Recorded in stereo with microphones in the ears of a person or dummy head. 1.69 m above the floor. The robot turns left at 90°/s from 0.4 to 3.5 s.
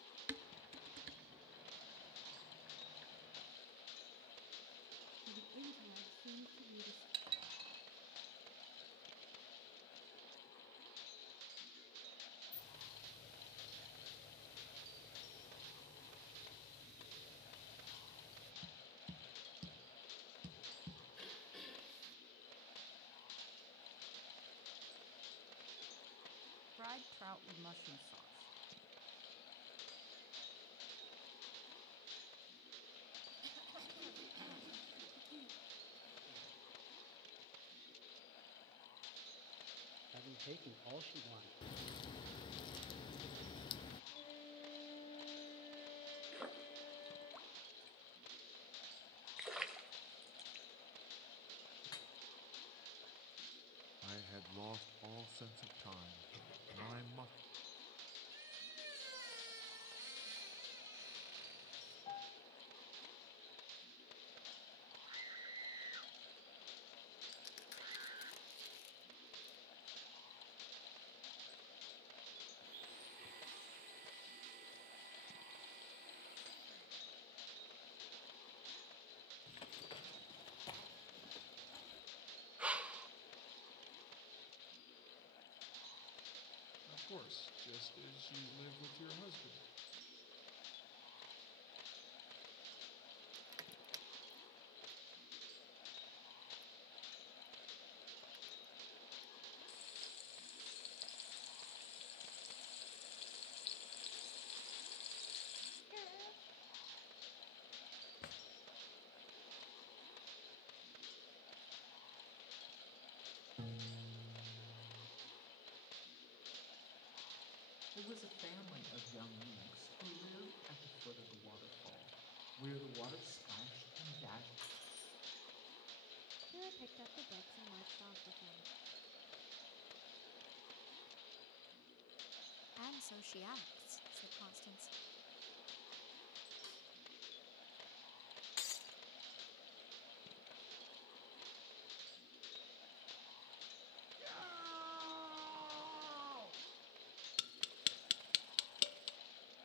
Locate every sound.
0.3 s dishes clattering: 15° right (ahead or behind), 1.4 m; by 1.2 s 50° right (ahead or behind), 1.4 m
5.3 s a woman speaking: 75° right (ahead or behind), 2.5 m
7.1 s dishes clattering: 30° right (ahead or behind), 1.8 m
12.5 s a hiss: 60° left (ahead or behind), 6.5 m
18.6 s tapping: 20° right (ahead or behind), 1.0 m
21.1 s throat clearing: 5° left (ahead or behind), 3 m
26.8 s a woman speaking: 20° right (ahead or behind), 1.0 m
33.3 s throat clearing: 25° right (ahead or behind), 2.5 m
40.1 s a man speaking: 40° right (ahead or behind), 1.1 m
41.6 s a crack: 25° left (ahead or behind), 0.7 m
44.1 s a violin: 30° left (ahead or behind), 5 m
46.3 s a splash: centre (ahead or behind), 2 m
51.9 s dripping: 20° left (ahead or behind), 1.5 m
54.0 s a man speaking: 15° right (ahead or behind), 0.7 m
56.3 s a cough: 75° left (ahead or behind), 7 m
58.3 s a squeak: 15° right (ahead or behind), 4.5 m
62.1 s a piano: 25° left (ahead or behind), 0.9 m
65.1 s a scream: 30° right (ahead or behind), 1.4 m
67.3 s a crack: 65° left (ahead or behind), 3.5 m
72.6 s a blender: 40° right (ahead or behind), 0.8 m
79.5 s running footsteps: 35° left (ahead or behind), 2.5 m; by 82.0 s 15° left (ahead or behind), 3.5 m
82.6 s breathing: 5° right (ahead or behind), 0.9 m
86.9 s a man speaking: 30° left (ahead or behind), 1.7 m
93.3 s crushing: 20° right (ahead or behind), 1.7 m
99.7 s frying: 35° left (ahead or behind), 2 m
105.9 s a child speaking: 35° left (ahead or behind), 1.1 m
108.2 s a drawer: 45° left (ahead or behind), 1.0 m
113.6 s a piano: 25° right (ahead or behind), 1.6 m
118.0 s a woman speaking: 15° left (ahead or behind), 3.5 m
124.6 s cutlery clinking: 30° left (ahead or behind), 5 m
126.5 s a woman speaking: 15° right (ahead or behind), 1.1 m
132.8 s a woman speaking: 75° left (ahead or behind), 0.6 m
136.6 s a snare drum: 65° left (ahead or behind), 5 m
138.6 s breaking glass: 25° left (ahead or behind), 0.8 m
144.2 s a scream: 15° right (ahead or behind), 1.5 m
147.4 s tapping: 60° left (ahead or behind), 0.7 m